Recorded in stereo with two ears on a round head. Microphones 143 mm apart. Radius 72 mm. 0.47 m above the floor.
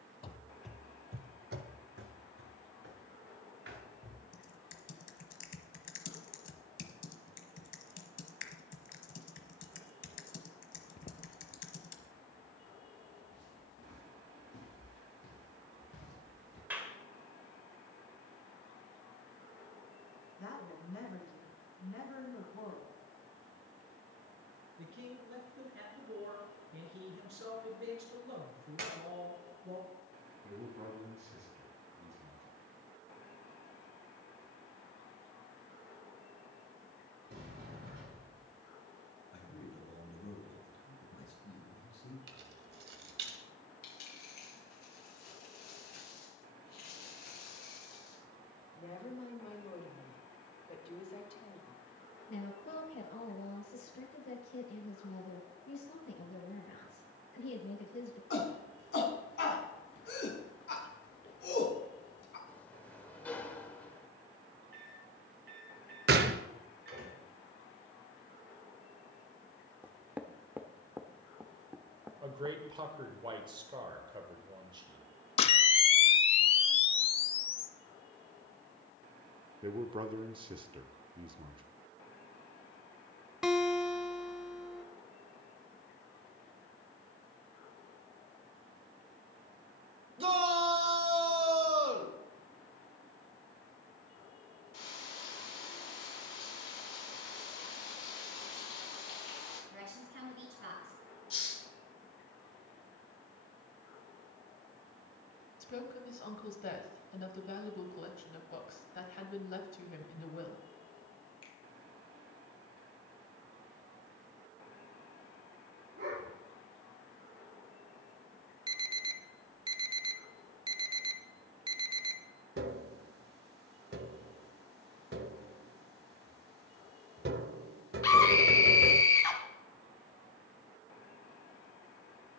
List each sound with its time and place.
0.2 s running footsteps: 35° left (ahead or behind), 1.0 m; by 4.2 s 70° right (ahead or behind), 5 m
4.3 s typing on a keyboard: 55° left (ahead or behind), 1.1 m
11.0 s footsteps: 50° left (ahead or behind), 0.6 m; by 16.6 s 75° left (ahead or behind), 8.5 m
16.7 s a clap: 10° right (ahead or behind), 1.5 m
20.4 s a woman speaking: 80° left, 4.5 m
24.8 s a man speaking: 80° right, 5.5 m
28.8 s a clap: 60° right (ahead or behind), 2.0 m
30.4 s a man speaking: 50° right (ahead or behind), 4.5 m
37.3 s a sliding door: 70° right (ahead or behind), 4.5 m
39.3 s a man speaking: 80° left, 5 m
42.3 s keys jangling: 75° right (ahead or behind), 1.7 m
43.8 s a dropped coin: 65° left (ahead or behind), 4.5 m
48.8 s a woman speaking: 40° left (ahead or behind), 2.5 m
52.3 s a woman speaking: 70° left (ahead or behind), 7.5 m
58.3 s a shout: 75° left (ahead or behind), 4 m
62.5 s a sliding door: 10° left (ahead or behind), 1.3 m
64.7 s a microwave: 75° right (ahead or behind), 4.5 m
66.1 s a gunshot: 65° right (ahead or behind), 0.6 m
69.8 s knocking: 10° right (ahead or behind), 0.9 m
72.2 s a man speaking: 30° right (ahead or behind), 1.5 m
75.4 s a camera shutter: 35° left (ahead or behind), 0.6 m
79.6 s a man speaking: 30° right (ahead or behind), 0.8 m
83.4 s a guitar: 5° right (ahead or behind), 0.9 m
90.2 s a shout: 35° right (ahead or behind), 1.7 m
94.7 s frying: 45° left (ahead or behind), 4.5 m
99.7 s a woman speaking: 70° right (ahead or behind), 5.5 m
101.3 s a hiss: 35° left (ahead or behind), 2 m
105.6 s a woman speaking: 60° left (ahead or behind), 2 m
111.4 s a finger snap: 35° left (ahead or behind), 3 m
116.0 s a dog barking: 75° right (ahead or behind), 7 m
118.7 s an alarm: 25° right (ahead or behind), 0.6 m
122.6 s tapping: 65° right (ahead or behind), 0.5 m
128.0 s a scream: 20° left (ahead or behind), 0.7 m